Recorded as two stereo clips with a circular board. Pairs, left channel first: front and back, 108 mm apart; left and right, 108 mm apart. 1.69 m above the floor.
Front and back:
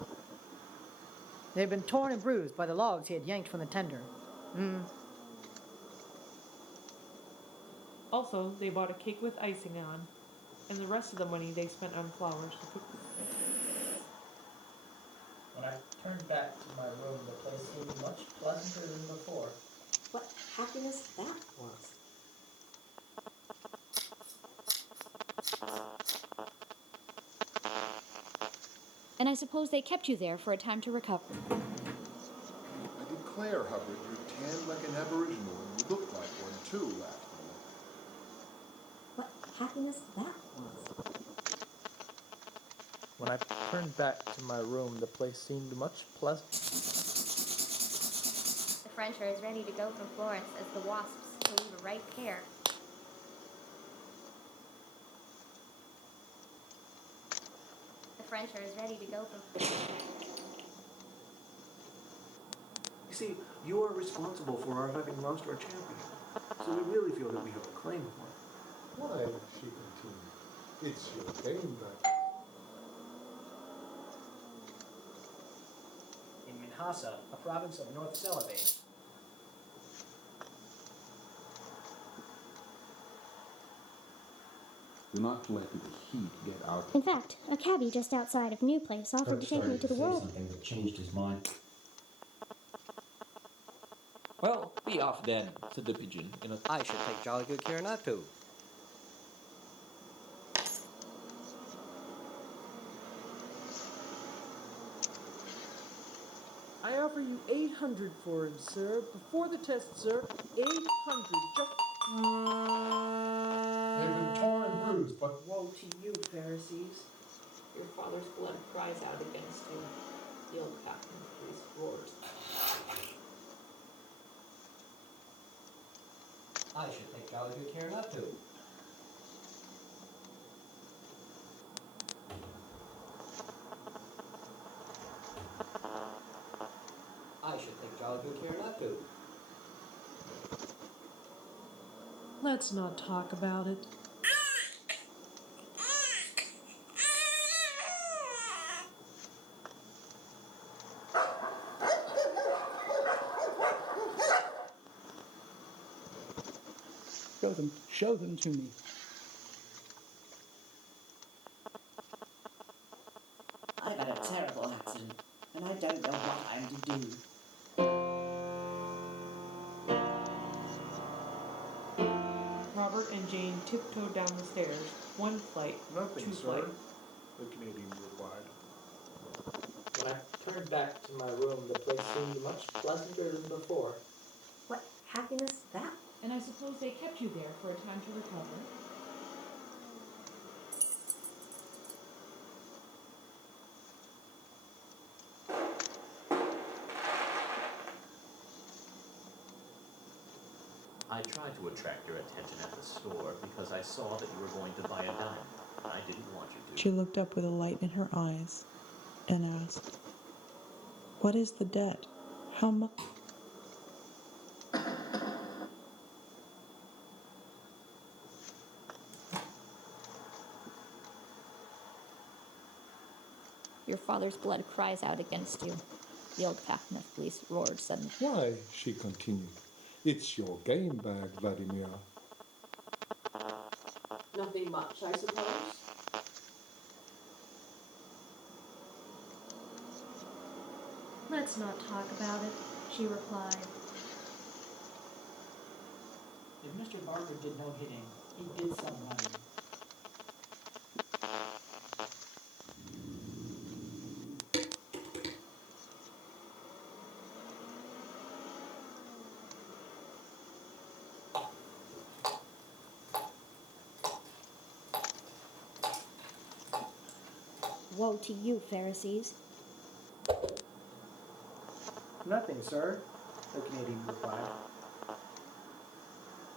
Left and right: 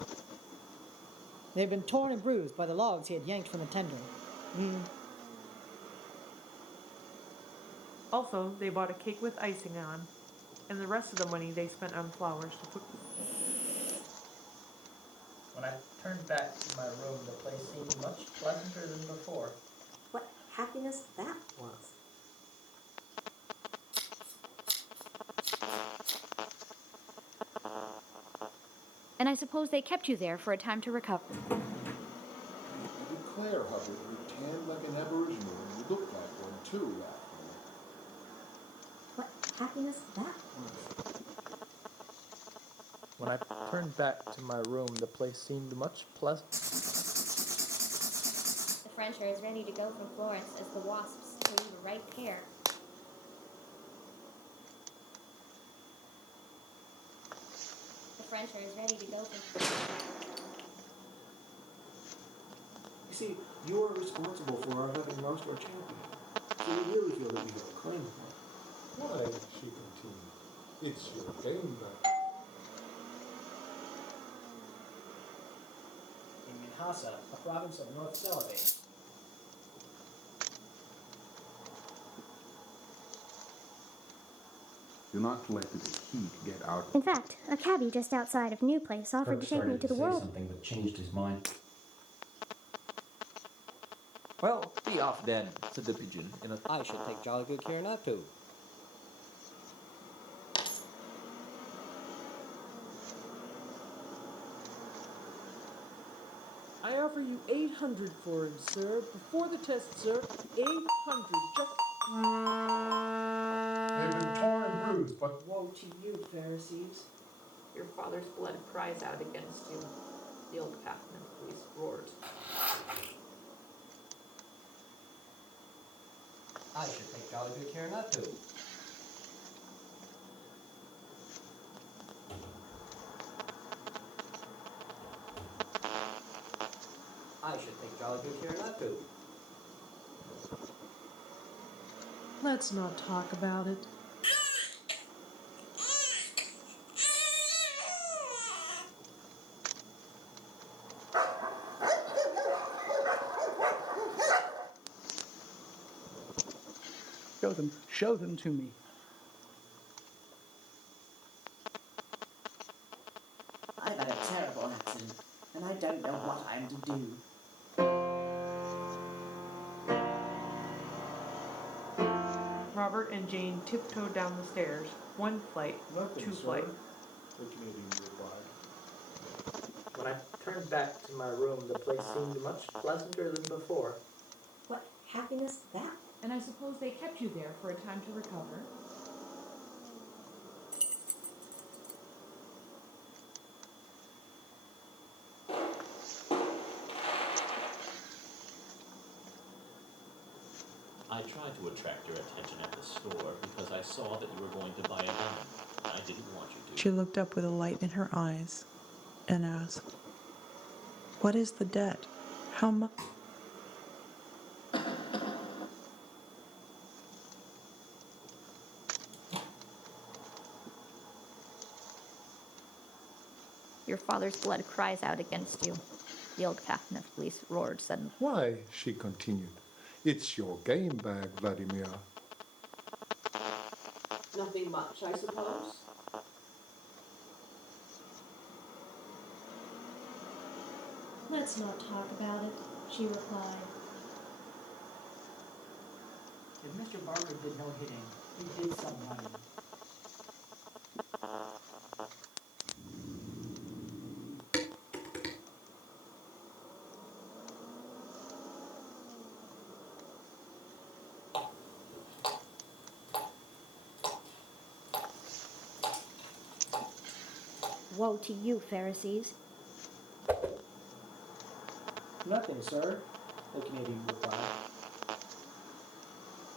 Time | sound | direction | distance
1.6 | a man speaking | 100° right | 1.0 m
8.1 | a woman speaking | 20° right | 2.0 m
12.9 | breathing | 75° left | 3.5 m
15.5 | a man speaking | 170° right | 7.5 m
20.1 | a woman speaking | 25° right | 4 m
23.9 | scissors | 125° right | 5 m
29.2 | a woman speaking | 165° right | 0.6 m
31.3 | a drawer | 135° left | 1.0 m
33.0 | a man speaking | 95° left | 3 m
39.2 | a woman speaking | 40° right | 2.5 m
43.2 | a man speaking | 45° right | 1.0 m
46.5 | writing | 155° right | 2.5 m
48.9 | a woman speaking | 80° left | 2.5 m
51.4 | a crack | 140° right | 0.7 m
58.2 | a woman speaking | 75° right | 3 m
59.5 | a gunshot | 175° left | 1.5 m
63.1 | a man speaking | 85° right | 4 m
69.0 | a man speaking | 125° left | 5 m
72.0 | a doorbell | 50° right | 2.5 m
76.5 | a man speaking | 95° left | 6 m
78.1 | cutlery clinking | 145° right | 1.5 m
85.1 | a man speaking | 20° left | 1.6 m
86.9 | a woman speaking | 20° right | 0.5 m
89.2 | a man speaking | 175° right | 7 m
91.5 | breaking glass | 5° right | 4 m
94.4 | a man speaking | 150° right | 1.7 m
96.7 | a man speaking | 90° left | 1.0 m
100.5 | a dropped coin | 120° left | 1.8 m
106.8 | a woman speaking | 130° right | 1.4 m
110.7 | a ringtone | 30° right | 2.5 m
112.1 | a flute | 170° right | 1.2 m
114.0 | a man speaking | 30° left | 7 m
115.4 | a woman speaking | 100° right | 5.5 m
117.7 | a woman speaking | 15° left | 5.5 m
122.2 | a zipper | 165° right | 8 m
126.7 | a man speaking | 160° right | 7.5 m
132.3 | a cupboard door | 100° left | 7.5 m
137.4 | a man speaking | 155° right | 5.5 m
142.4 | a woman speaking | 40° left | 1.7 m
144.2 | a baby crying | 110° left | 2.5 m
151.1 | a dog barking | 45° right | 2.5 m
157.4 | a man speaking | 170° left | 1.3 m
163.8 | a man speaking | 140° right | 3.5 m
167.8 | a piano | 150° right | 5 m
172.7 | a woman speaking | 165° left | 3 m
175.9 | a man speaking | 85° left | 3 m
180.0 | a man speaking | 25° left | 6 m
184.7 | a woman speaking | 105° right | 6 m
186.2 | a woman speaking | 160° right | 2.5 m
190.7 | keys jangling | 165° right | 0.7 m
195.5 | a pop | 115° left | 5.5 m
201.1 | a man speaking | 120° right | 3 m
206.8 | a woman speaking | straight ahead | 0.8 m
213.0 | a snare drum | 150° right | 3.5 m
214.7 | a cough | 55° left | 2.5 m
219.1 | a microwave | 115° right | 1.7 m
223.9 | a woman speaking | 165° left | 0.8 m
228.2 | a man speaking | 10° right | 1.7 m
234.3 | a woman speaking | 50° left | 6 m
241.3 | a woman speaking | 100° left | 3 m
246.6 | a man speaking | 30° left | 6.5 m
252.7 | snoring | 175° right | 4.5 m
254.5 | dishes clattering | 165° left | 4 m
261.3 | a running tap | 120° left | 5 m
267.9 | a woman speaking | 15° right | 1.0 m
270.3 | a whoosh | 160° right | 2.5 m
272.2 | a man speaking | 110° right | 3.5 m